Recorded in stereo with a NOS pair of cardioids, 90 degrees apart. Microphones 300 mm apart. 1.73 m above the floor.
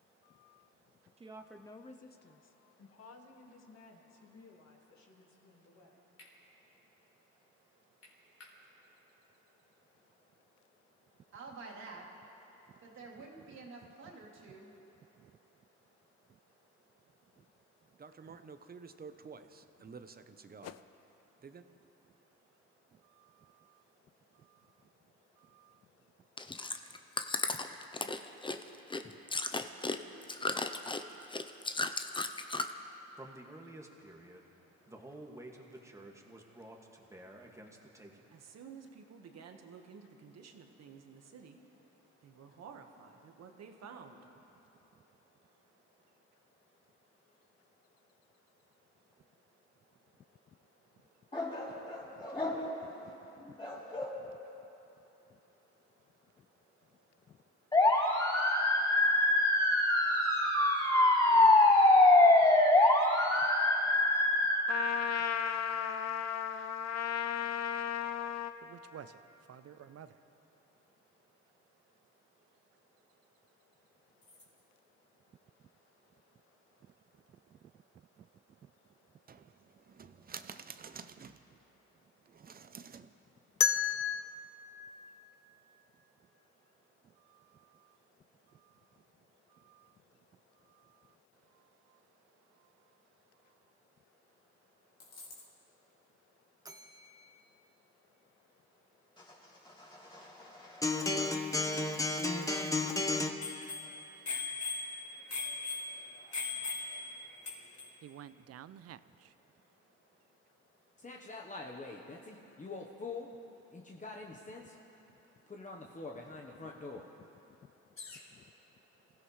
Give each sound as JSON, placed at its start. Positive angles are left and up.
{"t": 1.2, "sound": "a woman speaking", "azimuth_deg": -20, "distance_m": 0.7}
{"t": 6.2, "sound": "cutlery clinking", "azimuth_deg": 55, "distance_m": 4.0}
{"t": 11.3, "sound": "a woman speaking", "azimuth_deg": -65, "distance_m": 3.5}
{"t": 18.0, "sound": "a man speaking", "azimuth_deg": -30, "distance_m": 0.9}
{"t": 20.6, "sound": "a whoosh", "azimuth_deg": 60, "distance_m": 0.6}
{"t": 26.4, "sound": "chewing", "azimuth_deg": 15, "distance_m": 0.7}
{"t": 33.2, "sound": "a man speaking", "azimuth_deg": -10, "distance_m": 2.0}
{"t": 38.3, "sound": "a woman speaking", "azimuth_deg": -60, "distance_m": 1.6}
{"t": 51.3, "sound": "a dog barking", "azimuth_deg": 15, "distance_m": 5.0}
{"t": 57.7, "sound": "a siren", "azimuth_deg": 15, "distance_m": 6.5}
{"t": 64.7, "sound": "a trumpet", "azimuth_deg": 60, "distance_m": 0.7}
{"t": 68.6, "sound": "a man speaking", "azimuth_deg": -55, "distance_m": 0.8}
{"t": 74.2, "sound": "keys jangling", "azimuth_deg": 35, "distance_m": 4.5}
{"t": 79.3, "sound": "a cupboard door", "azimuth_deg": -30, "distance_m": 0.6}
{"t": 83.6, "sound": "a bell", "azimuth_deg": 45, "distance_m": 0.7}
{"t": 95.0, "sound": "a dropped coin", "azimuth_deg": 60, "distance_m": 3.5}
{"t": 96.7, "sound": "a bell", "azimuth_deg": -10, "distance_m": 1.2}
{"t": 99.2, "sound": "sawing", "azimuth_deg": 15, "distance_m": 3.5}
{"t": 100.8, "sound": "a guitar", "azimuth_deg": 10, "distance_m": 1.1}
{"t": 103.4, "sound": "a bicycle bell", "azimuth_deg": 55, "distance_m": 5.0}
{"t": 108.0, "sound": "a man speaking", "azimuth_deg": -55, "distance_m": 0.5}
{"t": 111.0, "sound": "a man speaking", "azimuth_deg": 25, "distance_m": 1.2}
{"t": 118.0, "sound": "a bird", "azimuth_deg": 45, "distance_m": 3.5}